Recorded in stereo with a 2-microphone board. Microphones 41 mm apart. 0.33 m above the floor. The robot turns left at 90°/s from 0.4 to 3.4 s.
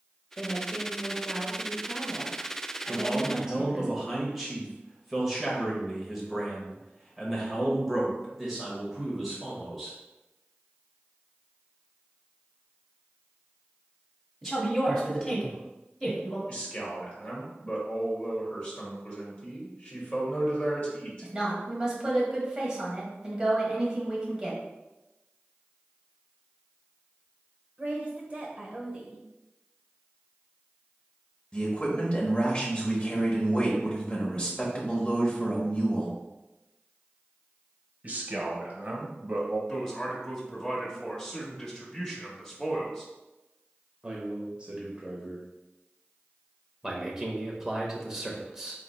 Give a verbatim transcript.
And I think mortality kaya. The long Ayan, helm of a sorry. hind chief fell shatteringly his brand, and the helm broke. This I will prove as follows. It shall be yours for the taking. Here, you will. He scowled at him, but although her stomach was empty, she felt no desire to eat. If not, we must put a good face on it and go at anything we can get. Great is the debt I owe thee. The equipment and rations we carried in weight would have been a respectable load for a mule. He scowled at him, but all those articles provided for a certain distribution of the spoils. I will, said Hoopdriver. By making me apply to the servants.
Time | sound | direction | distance
0.4 | a woman speaking | 15° left (ahead or behind) | 0.9 m
2.9 | a man speaking | 125° right | 1.2 m
8.4 | a man speaking | centre (ahead or behind) | 1.4 m
14.4 | a woman speaking | centre (ahead or behind) | 1.2 m
16.5 | a man speaking | 30° left (ahead or behind) | 1.5 m
21.2 | a woman speaking | 20° right (ahead or behind) | 1.4 m
27.8 | a woman speaking | 30° right (ahead or behind) | 1.1 m
31.5 | a man speaking | 25° left (ahead or behind) | 1.0 m
38.0 | a man speaking | 40° right (ahead or behind) | 1.3 m
39.7 | a man speaking | 15° left (ahead or behind) | 0.9 m
44.0 | a man speaking | 25° right (ahead or behind) | 0.9 m
46.8 | a man speaking | 10° right (ahead or behind) | 0.9 m